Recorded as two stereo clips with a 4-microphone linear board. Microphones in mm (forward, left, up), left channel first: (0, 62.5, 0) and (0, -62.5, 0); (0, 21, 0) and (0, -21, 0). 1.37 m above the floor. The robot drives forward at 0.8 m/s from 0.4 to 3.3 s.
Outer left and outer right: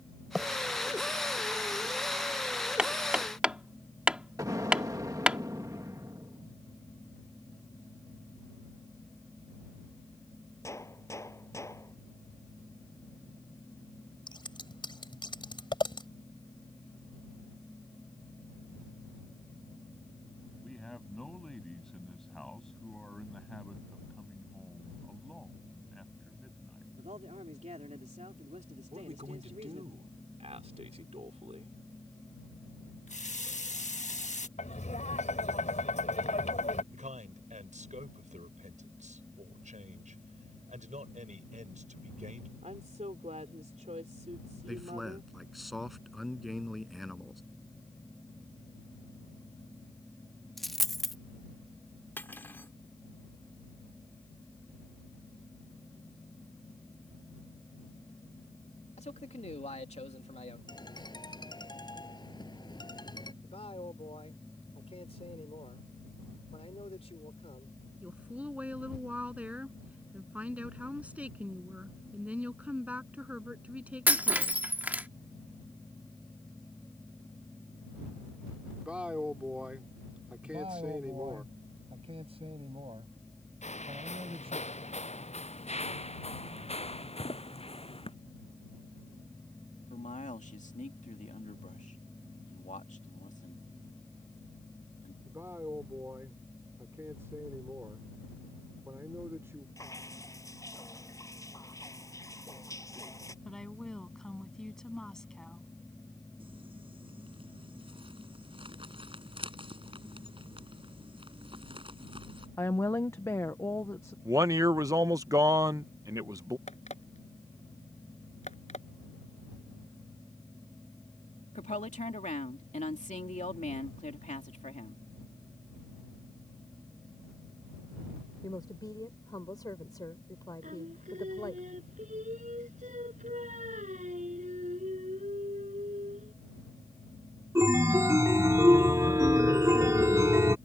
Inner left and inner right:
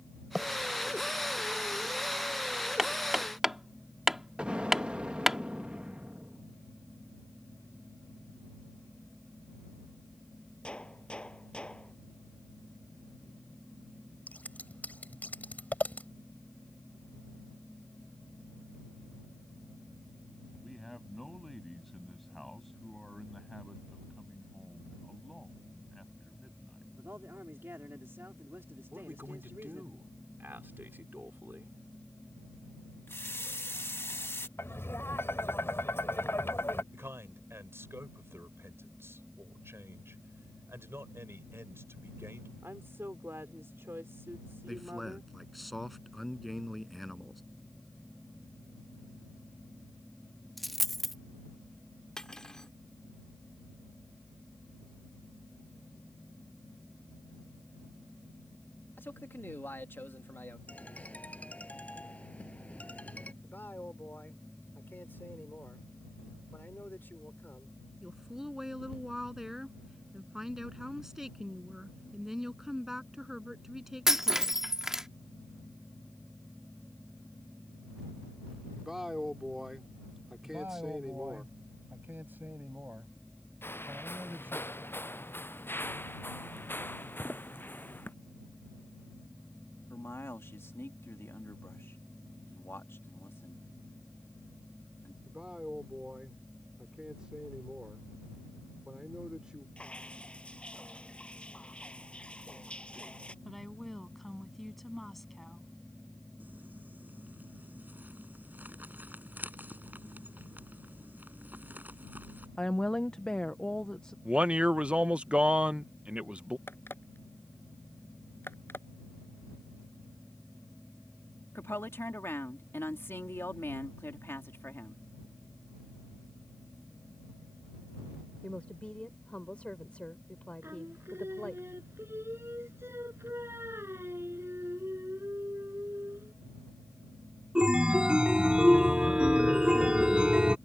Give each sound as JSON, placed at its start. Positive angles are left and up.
{"t": 0.3, "sound": "a bird", "side_deg": 0}
{"t": 2.8, "sound": "hammering", "side_deg": -5}
{"t": 4.4, "sound": "an explosion", "side_deg": -30}
{"t": 10.6, "sound": "a gunshot", "side_deg": 25}
{"t": 14.3, "sound": "scissors", "side_deg": 40}
{"t": 20.6, "sound": "a man speaking", "side_deg": 5}
{"t": 27.0, "sound": "a man speaking", "side_deg": -70}
{"t": 28.9, "sound": "a man speaking", "side_deg": -60}
{"t": 33.1, "sound": "a running tap", "side_deg": 75}
{"t": 34.6, "sound": "tapping", "side_deg": 75}
{"t": 36.9, "sound": "a man speaking", "side_deg": -80}
{"t": 42.6, "sound": "a woman speaking", "side_deg": -75}
{"t": 44.7, "sound": "a man speaking", "side_deg": 0}
{"t": 50.6, "sound": "a dropped coin", "side_deg": 0}
{"t": 52.2, "sound": "cutlery clinking", "side_deg": 15}
{"t": 59.0, "sound": "a man speaking", "side_deg": 60}
{"t": 60.7, "sound": "a ringtone", "side_deg": 35}
{"t": 63.4, "sound": "a man speaking", "side_deg": 55}
{"t": 68.0, "sound": "a woman speaking", "side_deg": -10}
{"t": 74.1, "sound": "breaking glass", "side_deg": -15}
{"t": 78.8, "sound": "a man speaking", "side_deg": -10}
{"t": 80.4, "sound": "a man speaking", "side_deg": -50}
{"t": 83.6, "sound": "footsteps", "side_deg": 65}
{"t": 89.9, "sound": "a man speaking", "side_deg": 80}
{"t": 95.2, "sound": "a man speaking", "side_deg": -20}
{"t": 99.8, "sound": "dripping", "side_deg": 25}
{"t": 103.5, "sound": "a woman speaking", "side_deg": 5}
{"t": 106.4, "sound": "crumpling", "side_deg": -45}
{"t": 112.6, "sound": "a woman speaking", "side_deg": 20}
{"t": 114.2, "sound": "a man speaking", "side_deg": -30}
{"t": 116.7, "sound": "an alarm clock", "side_deg": 65}
{"t": 121.5, "sound": "a woman speaking", "side_deg": 75}
{"t": 128.4, "sound": "a woman speaking", "side_deg": 30}
{"t": 130.6, "sound": "singing", "side_deg": -85}
{"t": 137.6, "sound": "a chime", "side_deg": -25}